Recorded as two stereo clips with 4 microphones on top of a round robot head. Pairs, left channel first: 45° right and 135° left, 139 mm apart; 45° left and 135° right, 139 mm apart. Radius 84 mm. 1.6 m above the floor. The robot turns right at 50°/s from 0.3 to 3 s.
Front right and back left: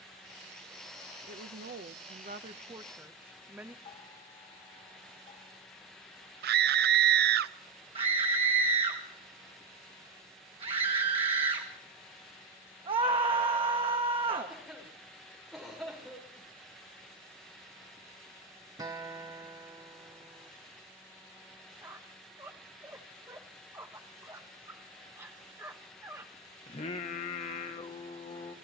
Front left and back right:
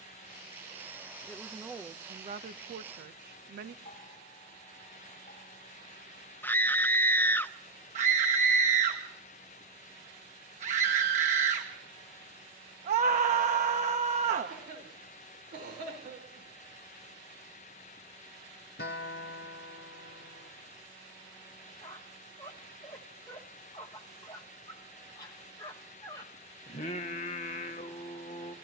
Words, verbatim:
It was an old and rather tortured, many Hmm.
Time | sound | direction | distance
1.3 | a woman speaking | 125° left | 0.6 m
3.9 | a bell | straight ahead | 1.7 m
6.4 | a scream | 125° left | 0.6 m
8.0 | a scream | 170° right | 1.1 m
14.5 | a cough | 135° right | 5 m
18.8 | a guitar | 65° left | 0.8 m
21.8 | a squeak | 85° left | 0.9 m
26.7 | singing | straight ahead | 0.9 m